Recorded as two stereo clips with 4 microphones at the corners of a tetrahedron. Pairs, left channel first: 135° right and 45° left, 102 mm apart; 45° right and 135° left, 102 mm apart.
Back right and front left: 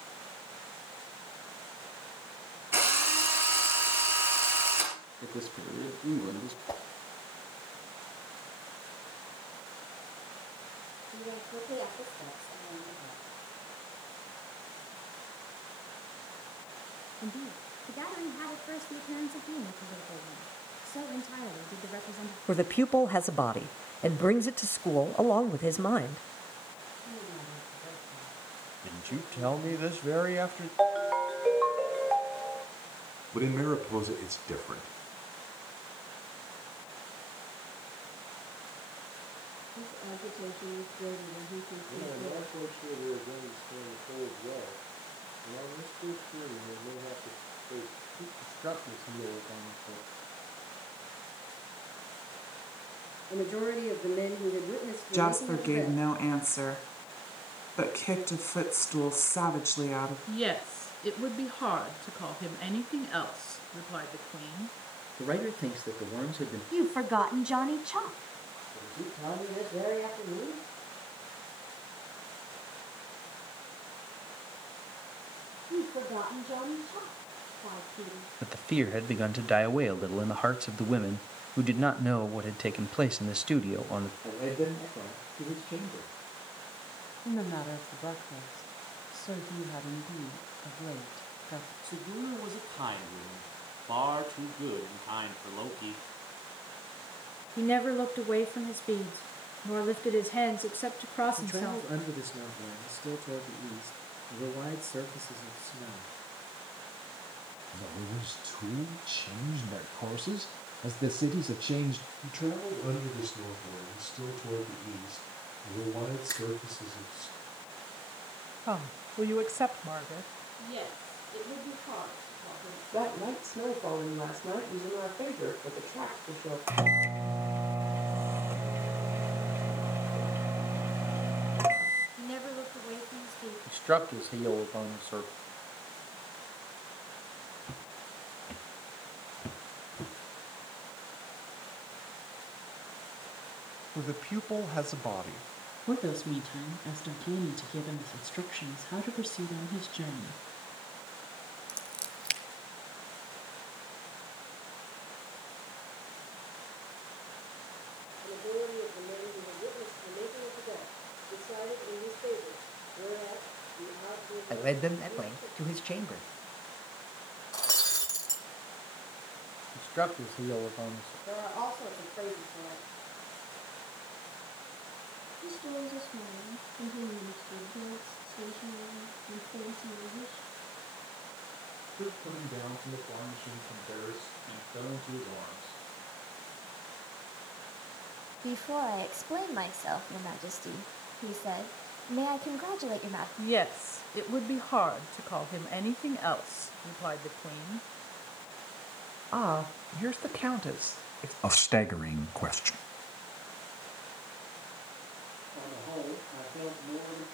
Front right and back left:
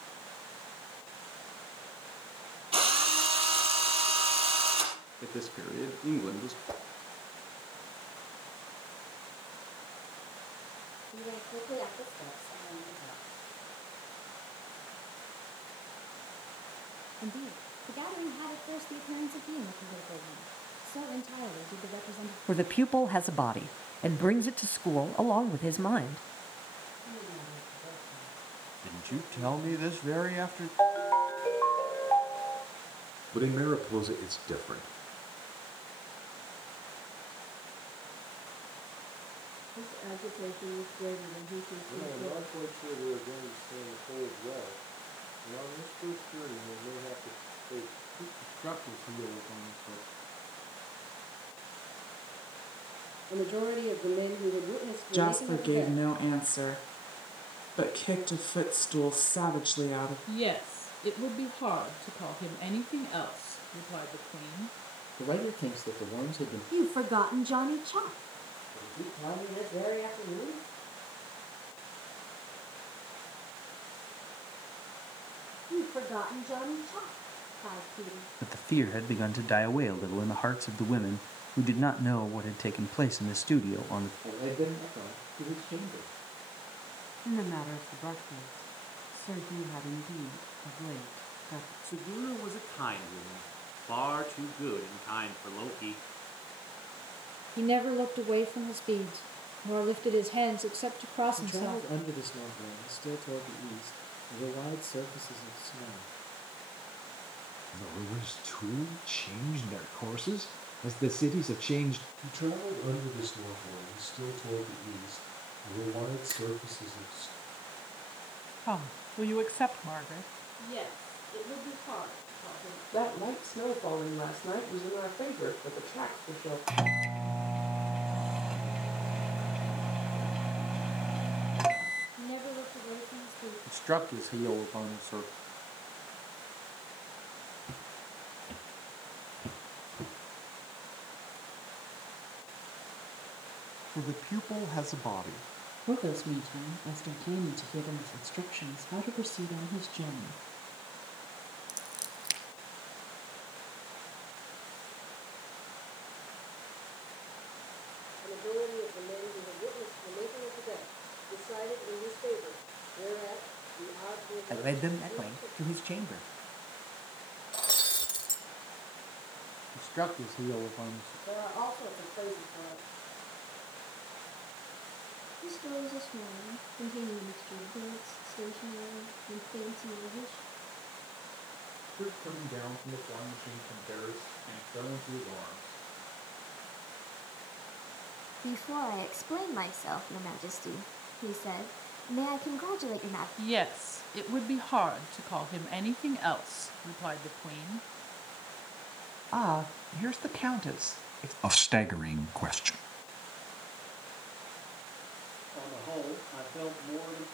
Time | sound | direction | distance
2.7 | a drill | 110° left | 4 m
5.2 | a man speaking | 50° left | 2.5 m
6.7 | a whoosh | straight behind | 1.1 m
11.1 | a woman speaking | straight ahead | 7.5 m
17.2 | a woman speaking | 165° left | 4 m
22.5 | a man speaking | 95° right | 1.0 m
27.1 | a woman speaking | 125° left | 8.5 m
28.8 | a man speaking | 95° left | 1.1 m
30.8 | a ringtone | 45° right | 0.9 m
33.3 | a man speaking | 105° left | 3 m
39.8 | a woman speaking | 75° left | 3 m
41.9 | a man speaking | 70° left | 5.5 m
48.4 | a man speaking | 20° left | 1.8 m
53.3 | a woman speaking | 160° left | 5 m
55.1 | a woman speaking | 70° right | 3 m
60.3 | a woman speaking | 50° right | 3 m
65.2 | a man speaking | 30° right | 3.5 m
66.7 | a woman speaking | 125° left | 2.5 m
68.7 | a man speaking | 20° right | 8.5 m
75.7 | a woman speaking | 55° left | 5.5 m
78.4 | a man speaking | 30° right | 1.1 m
84.2 | a man speaking | 145° left | 6 m
87.2 | a woman speaking | 105° right | 1.8 m
91.8 | a man speaking | 15° left | 2.5 m
97.6 | a woman speaking | 155° left | 3.5 m
101.4 | a man speaking | 20° right | 3.5 m
107.7 | a man speaking | 35° left | 1.5 m
112.2 | a man speaking | 130° left | 8 m
116.3 | a finger snap | 165° left | 4 m
118.7 | a woman speaking | 15° left | 1.0 m
120.6 | a woman speaking | 25° left | 6 m
122.9 | a woman speaking | 15° right | 8 m
126.7 | a microwave | 60° left | 0.8 m
132.2 | a woman speaking | 45° right | 4 m
133.7 | a man speaking | 105° left | 1.7 m
137.6 | footsteps | 125° left | 3 m
143.9 | a man speaking | 55° right | 1.5 m
145.9 | a woman speaking | 145° left | 3.5 m
151.7 | scissors | 150° left | 1.5 m
158.2 | a woman speaking | 45° left | 7 m
164.5 | a man speaking | 165° left | 1.5 m
167.5 | breaking glass | 80° right | 2.5 m
169.8 | a man speaking | 75° right | 1.2 m
171.3 | a woman speaking | 50° right | 7.5 m
175.4 | a woman speaking | 45° left | 3 m
181.9 | a man speaking | 90° left | 5.5 m
188.4 | a woman speaking | straight ahead | 1.6 m
193.4 | a woman speaking | 135° right | 1.2 m
199.3 | a woman speaking | 80° left | 1.3 m
201.4 | a man speaking | 145° right | 1.0 m
205.5 | a man speaking | 45° left | 6.5 m